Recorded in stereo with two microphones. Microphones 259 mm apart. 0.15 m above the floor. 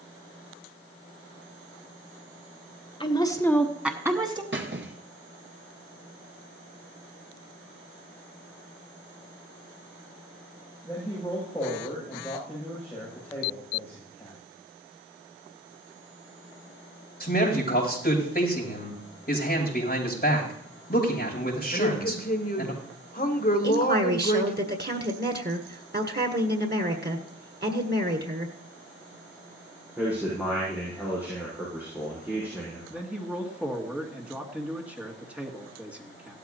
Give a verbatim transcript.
I must know. I, I must. Then he rolled forward and dropped into a chair at the table facing the cat. Smerdlykov stood facing him, his hands behind his back, looking at him with assurance. And and Hunger Inquiry showed that the Count had met her while traveling in America and had married her. Post of mind and intelligent or purposeful engagement. Then he rolled forward and dropped into a chair at the table facing the cat.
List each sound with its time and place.
3.0 s a woman speaking: 20° left (ahead or behind), 1.3 m; by 4.4 s 20° right (ahead or behind), 1.3 m
4.5 s a squeak: 50° right (ahead or behind), 1.4 m
10.8 s a man speaking: 10° left (ahead or behind), 8.5 m
17.2 s a man speaking: 35° left (ahead or behind), 5.5 m
21.7 s a woman speaking: 35° left (ahead or behind), 1.4 m
23.6 s a woman speaking: 40° right (ahead or behind), 1.6 m
30.0 s a man speaking: 5° right (ahead or behind), 6 m
32.9 s a man speaking: 5° right (ahead or behind), 1.9 m